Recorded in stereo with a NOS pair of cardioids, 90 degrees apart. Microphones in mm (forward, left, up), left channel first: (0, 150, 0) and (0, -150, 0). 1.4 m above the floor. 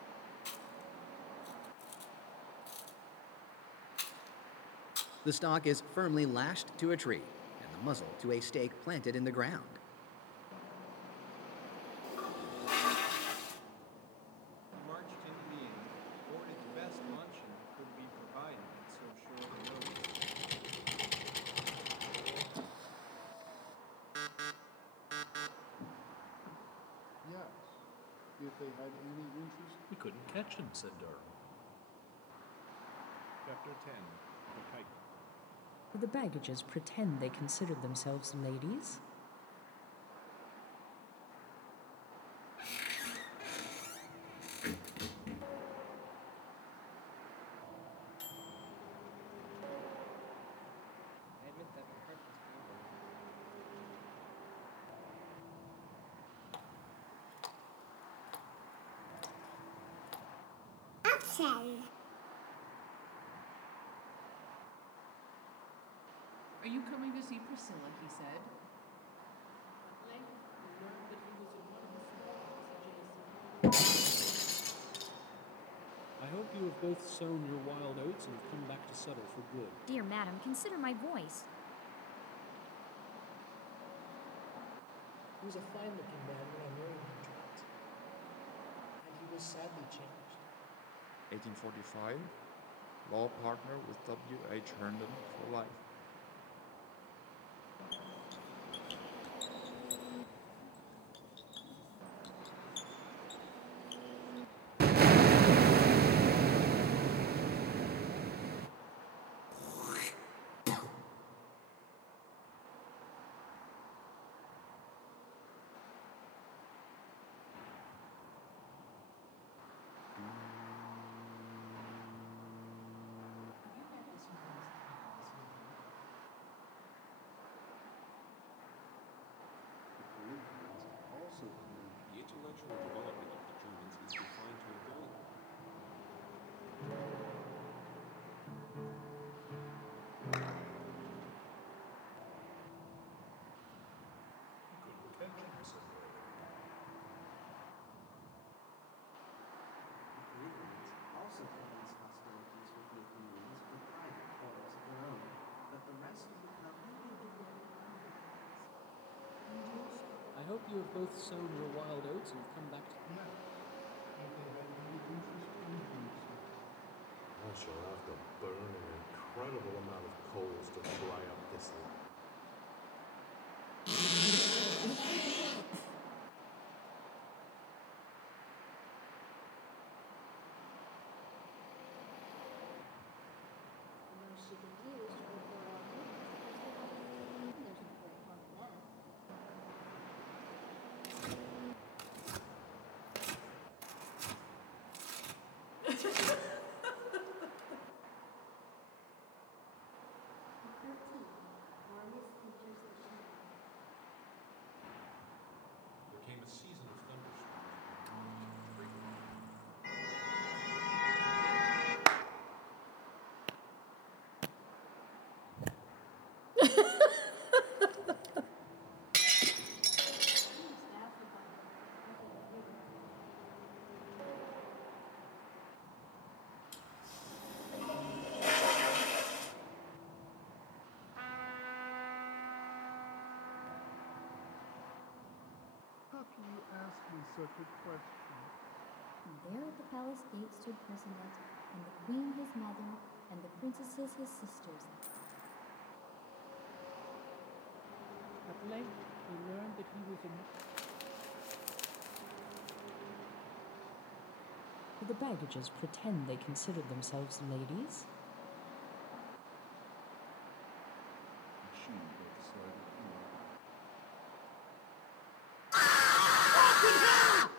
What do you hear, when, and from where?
0.5 s chewing: 35° left, 2.5 m
5.2 s a man speaking: 40° left, 0.7 m
12.0 s a toilet flushing: 70° left, 1.8 m
14.8 s a man speaking: 60° right, 2 m
19.4 s typing on a keyboard: 30° left, 3 m
22.5 s a squeak: 15° right, 1.2 m
24.1 s an alarm: 40° right, 1.5 m
25.8 s footsteps: 70° left, 5 m
27.2 s a man speaking: 15° left, 1.9 m
29.9 s a man speaking: 60° left, 1.3 m
33.5 s a man speaking: 30° right, 1.3 m
35.9 s a woman speaking: 35° left, 1.2 m
42.6 s a cupboard door: 35° left, 1.6 m
48.2 s a microwave: 45° left, 5 m
51.4 s a man speaking: 30° right, 3.5 m
56.5 s a running tap: 45° left, 1.5 m
61.0 s a child speaking: 65° right, 0.5 m
66.6 s a woman speaking: 65° right, 2.5 m
69.8 s a woman speaking: 55° left, 5.5 m
73.6 s breaking glass: 45° left, 5 m
76.2 s a man speaking: 25° left, 1.1 m
79.9 s a woman speaking: 45° left, 0.6 m
85.4 s a man speaking: 30° left, 4 m
91.3 s a man speaking: 40° left, 1.0 m
97.9 s a squeak: 65° left, 5 m
104.8 s an explosion: 35° right, 0.6 m
109.5 s throat clearing: 65° left, 1.8 m
120.2 s singing: 15° left, 0.9 m
123.6 s a woman speaking: 65° left, 5.5 m
130.0 s a man speaking: 15° right, 3.5 m
132.1 s a man speaking: 20° left, 4 m
134.1 s a bird: 30° right, 0.8 m
136.8 s a piano: straight ahead, 1.2 m
140.3 s a clap: 35° left, 7 m
144.7 s a man speaking: 55° right, 5.5 m
150.2 s a man speaking: 65° left, 4 m
156.8 s a woman speaking: 60° left, 10 m
160.3 s a man speaking: 15° left, 1.7 m
163.1 s a man speaking: 70° left, 7 m
167.4 s a man speaking: 10° left, 5 m
170.8 s a gunshot: 70° left, 7.5 m
173.9 s a zipper: 20° left, 2 m
175.7 s a snare drum: 5° right, 3.5 m
184.1 s a woman speaking: 15° right, 3.5 m
191.0 s tearing paper: 65° right, 1.9 m
195.8 s a giggle: 65° left, 3 m
200.6 s a woman speaking: 65° right, 4 m
206.1 s a man speaking: 55° right, 5 m
207.9 s a microwave: 60° right, 1.5 m
209.8 s a car horn: 40° left, 6 m
212.1 s a clap: 60° right, 0.8 m
213.5 s a clap: 55° right, 0.7 m
216.6 s a giggle: 15° right, 0.7 m
219.1 s breaking glass: 30° right, 3 m
220.5 s a woman speaking: 65° left, 5.5 m
226.7 s a toilet flushing: 25° left, 3 m
231.2 s a trumpet: 55° right, 4.5 m
236.1 s a man speaking: 65° left, 0.7 m
239.2 s a woman speaking: 10° left, 3 m
245.0 s a dropped coin: 45° left, 3 m
248.5 s a woman speaking: 5° right, 0.7 m
250.5 s crumpling: 60° left, 0.7 m
255.0 s a woman speaking: 20° left, 1.2 m
261.6 s a man speaking: 65° right, 2.5 m
265.7 s a scream: 50° left, 0.9 m